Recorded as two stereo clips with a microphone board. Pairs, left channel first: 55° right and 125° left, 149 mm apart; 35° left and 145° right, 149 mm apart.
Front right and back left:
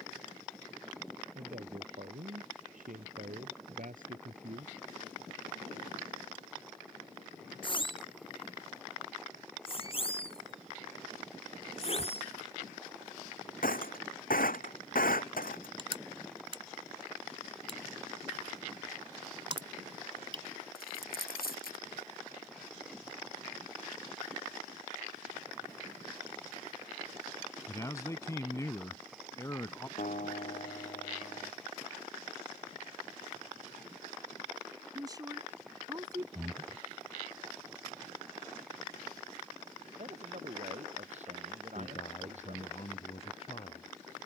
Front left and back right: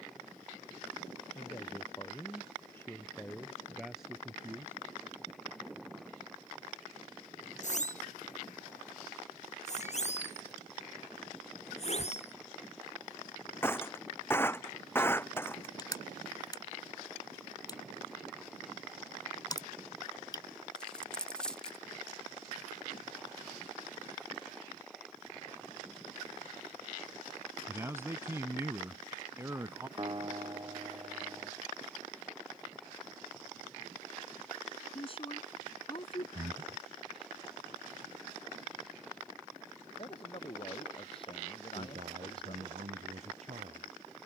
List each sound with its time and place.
1.4 s a man speaking: 95° left; by 4.8 s 145° left
7.6 s a siren: straight ahead; by 12.3 s 10° right
13.6 s breaking glass: 40° right
15.8 s crushing: 90° left
20.8 s a dropped coin: 50° right
27.7 s a man speaking: 95° right
30.0 s a guitar: 85° right
35.0 s a woman speaking: 70° left
36.4 s breathing: 175° right
40.0 s a man speaking: 85° left
41.7 s a man speaking: 105° right